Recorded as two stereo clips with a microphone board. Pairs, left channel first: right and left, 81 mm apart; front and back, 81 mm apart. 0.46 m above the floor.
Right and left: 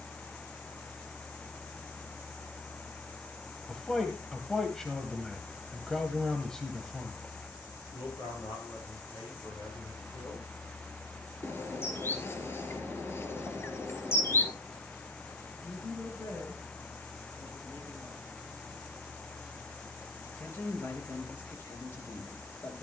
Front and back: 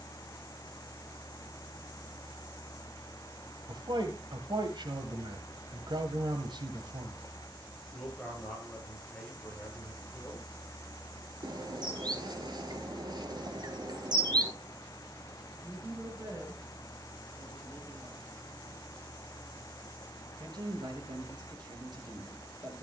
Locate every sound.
3.7 s a man speaking: 175° right, 2 m
7.9 s a man speaking: 85° right, 9.5 m
11.4 s a bird: 150° right, 2.5 m
15.6 s a woman speaking: 130° right, 9.5 m
20.4 s a man speaking: 150° right, 7 m